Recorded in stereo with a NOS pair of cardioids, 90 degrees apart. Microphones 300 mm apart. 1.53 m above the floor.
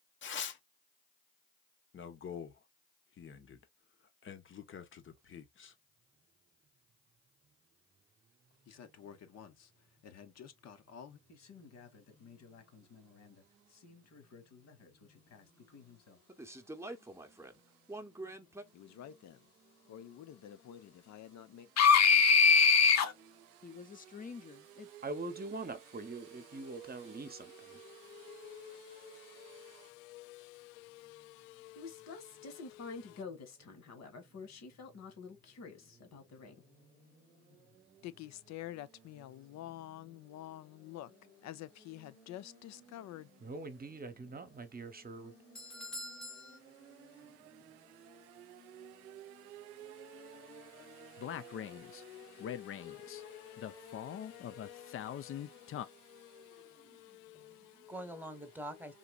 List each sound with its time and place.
0.2 s tearing paper: 40° left, 0.8 m
1.9 s a man speaking: 40° left, 1.0 m
8.7 s a man speaking: 55° left, 1.0 m
11.3 s a man speaking: 65° left, 1.8 m
16.3 s a man speaking: 10° right, 0.8 m
18.7 s a man speaking: 65° left, 0.8 m
21.8 s a scream: 60° left, 1.1 m
23.6 s a woman speaking: 25° left, 0.7 m
25.0 s a woman speaking: 30° right, 0.8 m
31.8 s a woman speaking: 60° left, 1.7 m
38.0 s a woman speaking: 70° left, 0.5 m
43.4 s a man speaking: 30° right, 1.0 m
45.5 s a doorbell: straight ahead, 0.9 m
51.2 s a man speaking: 45° left, 0.5 m
57.9 s a woman speaking: 5° right, 1.1 m